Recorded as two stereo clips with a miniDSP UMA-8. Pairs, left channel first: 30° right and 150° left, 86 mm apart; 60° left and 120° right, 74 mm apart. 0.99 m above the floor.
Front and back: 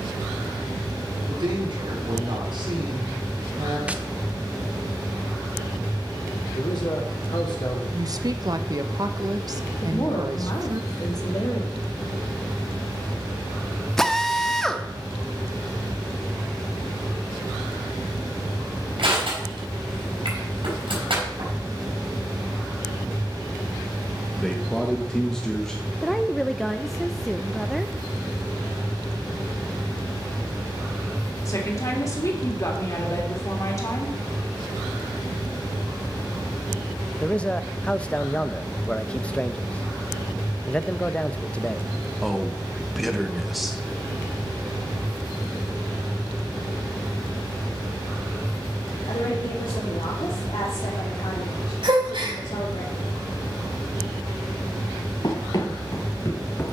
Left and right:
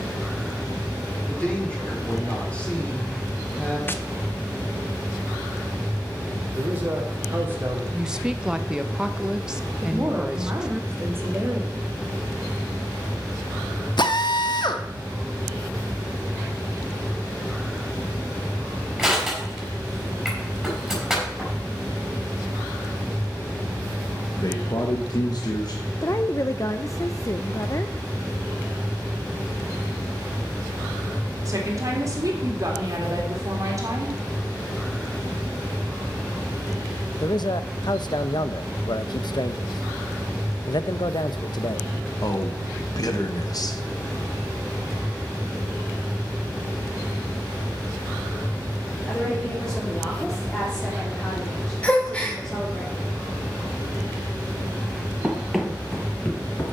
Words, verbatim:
danger we're not seeing. And there is a house down there. You speak like the apocalypse, and you are as true. They plotted Teamsters. But are you really going so soon, brother? Second time this week you got me out of bed before my time. There is a house down yonder where I keep strangers. Let them go down to it today. Oh, bitterness. Are there any papers in the office? Asked at the cottage. Telegram.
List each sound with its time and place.
1.2 s a man speaking: 135° left, 4 m
3.9 s tapping: 90° left, 0.8 m
6.5 s a man speaking: 60° right, 2.5 m
7.9 s a woman speaking: 165° left, 0.9 m
9.8 s a woman speaking: 65° right, 2.5 m
14.0 s a drill: 55° left, 0.9 m
19.0 s crushing: 155° left, 5 m
24.4 s a man speaking: 55° left, 1.1 m
26.0 s a woman speaking: 60° left, 0.5 m
31.4 s a woman speaking: 80° right, 3 m
37.1 s a man speaking: 45° left, 0.6 m
42.2 s a man speaking: 65° left, 1.3 m
49.1 s a woman speaking: 20° right, 2.5 m
51.8 s a gasp: 135° left, 2 m
55.2 s running footsteps: 40° right, 1.6 m; by 56.7 s 25° left, 1.2 m